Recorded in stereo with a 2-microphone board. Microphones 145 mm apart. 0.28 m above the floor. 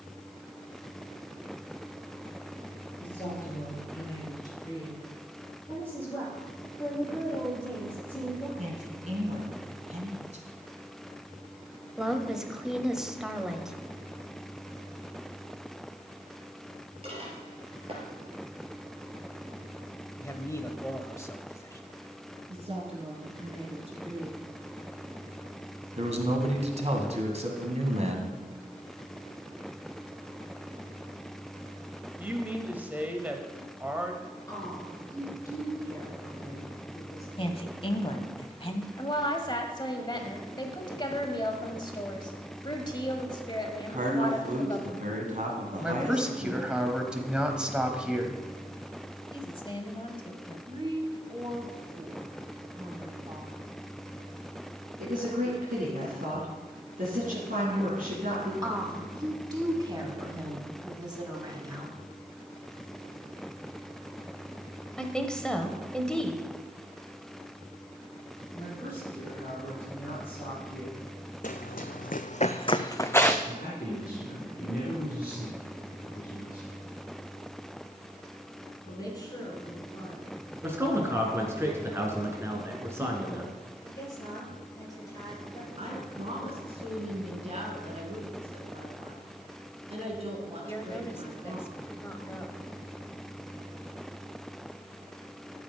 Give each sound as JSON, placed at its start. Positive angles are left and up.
{"t": 3.0, "sound": "a woman speaking", "side_deg": 10, "distance_m": 4.5}
{"t": 5.7, "sound": "a woman speaking", "side_deg": 10, "distance_m": 5.5}
{"t": 8.6, "sound": "a woman speaking", "side_deg": -50, "distance_m": 2.5}
{"t": 12.0, "sound": "a woman speaking", "side_deg": -5, "distance_m": 0.9}
{"t": 17.0, "sound": "dishes clattering", "side_deg": -40, "distance_m": 3.5}
{"t": 20.2, "sound": "a man speaking", "side_deg": 20, "distance_m": 0.9}
{"t": 22.5, "sound": "a woman speaking", "side_deg": -45, "distance_m": 4.0}
{"t": 26.0, "sound": "a man speaking", "side_deg": -45, "distance_m": 1.9}
{"t": 32.2, "sound": "a man speaking", "side_deg": -10, "distance_m": 0.9}
{"t": 34.5, "sound": "a woman speaking", "side_deg": 20, "distance_m": 4.5}
{"t": 37.4, "sound": "a woman speaking", "side_deg": 35, "distance_m": 1.3}
{"t": 39.0, "sound": "a woman speaking", "side_deg": 30, "distance_m": 1.6}
{"t": 43.9, "sound": "a man speaking", "side_deg": -60, "distance_m": 3.0}
{"t": 45.8, "sound": "a man speaking", "side_deg": -5, "distance_m": 1.3}
{"t": 49.3, "sound": "a woman speaking", "side_deg": 35, "distance_m": 1.4}
{"t": 50.7, "sound": "a woman speaking", "side_deg": -30, "distance_m": 1.8}
{"t": 55.0, "sound": "a woman speaking", "side_deg": -60, "distance_m": 3.0}
{"t": 58.6, "sound": "a woman speaking", "side_deg": -25, "distance_m": 2.5}
{"t": 65.0, "sound": "a woman speaking", "side_deg": 5, "distance_m": 1.0}
{"t": 68.5, "sound": "a man speaking", "side_deg": 15, "distance_m": 5.5}
{"t": 71.4, "sound": "running footsteps", "side_deg": 65, "distance_m": 0.9}
{"t": 73.5, "sound": "a man speaking", "side_deg": 55, "distance_m": 3.0}
{"t": 78.8, "sound": "a woman speaking", "side_deg": 25, "distance_m": 3.0}
{"t": 80.6, "sound": "a man speaking", "side_deg": -15, "distance_m": 2.5}
{"t": 83.8, "sound": "a woman speaking", "side_deg": 25, "distance_m": 5.5}
{"t": 85.8, "sound": "a woman speaking", "side_deg": -45, "distance_m": 3.5}
{"t": 90.7, "sound": "a woman speaking", "side_deg": 15, "distance_m": 1.2}